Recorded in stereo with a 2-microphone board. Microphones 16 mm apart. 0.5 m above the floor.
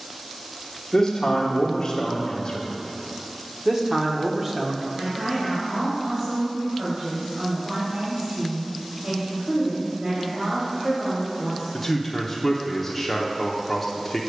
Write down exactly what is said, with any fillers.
This time, Wolverstone answered. This time, Wolverstone. I tried out all possible approaches on the one-man scheme and concluded that a dog for both was. The two turned swiftly as the shadow fell across the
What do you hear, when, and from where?
0.9 s a man speaking: 30° left (ahead or behind), 1.4 m
3.6 s a man speaking: 30° right (ahead or behind), 1.2 m
5.0 s a woman speaking: 60° right (ahead or behind), 2.5 m
11.7 s a man speaking: 10° left (ahead or behind), 0.8 m